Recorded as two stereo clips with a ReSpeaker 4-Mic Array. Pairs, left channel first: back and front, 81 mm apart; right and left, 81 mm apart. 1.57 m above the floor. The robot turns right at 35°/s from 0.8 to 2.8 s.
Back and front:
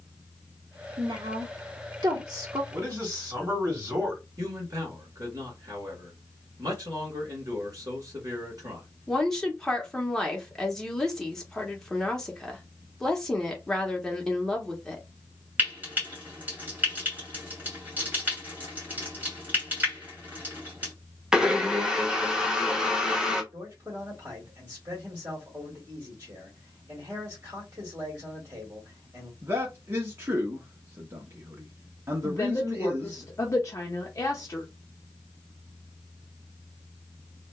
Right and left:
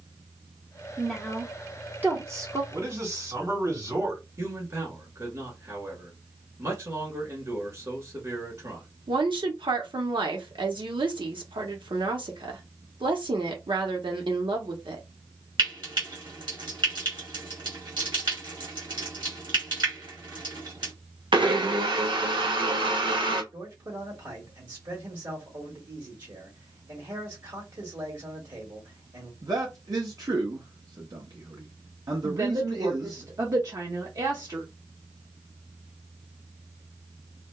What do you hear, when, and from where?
1.0 s a woman speaking: 10° right, 1.2 m; by 2.6 s 45° left, 1.2 m
2.7 s a man speaking: 50° left, 2 m
4.4 s a man speaking: 45° left, 2.0 m
9.1 s a woman speaking: 95° left, 0.8 m
15.6 s frying: 65° left, 1.9 m
21.3 s a blender: 80° left, 0.7 m
23.5 s a man speaking: 60° left, 1.8 m
29.4 s a man speaking: 60° left, 0.8 m
32.2 s a woman speaking: 130° left, 0.6 m